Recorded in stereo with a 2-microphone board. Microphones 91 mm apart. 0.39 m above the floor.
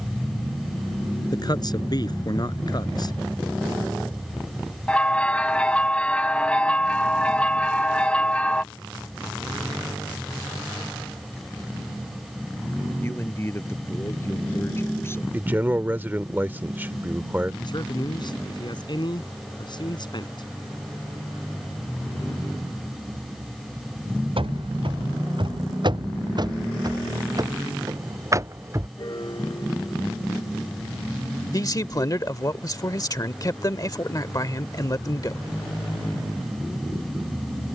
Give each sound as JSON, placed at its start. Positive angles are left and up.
{"t": 1.3, "sound": "a man speaking", "side_deg": 45}
{"t": 4.9, "sound": "a bell", "side_deg": 15}
{"t": 13.0, "sound": "a man speaking", "side_deg": 25}
{"t": 15.3, "sound": "a man speaking", "side_deg": -20}
{"t": 17.6, "sound": "a man speaking", "side_deg": 55}
{"t": 24.4, "sound": "running footsteps", "side_deg": -70}
{"t": 29.0, "sound": "a piano", "side_deg": 45}
{"t": 31.5, "sound": "a man speaking", "side_deg": 40}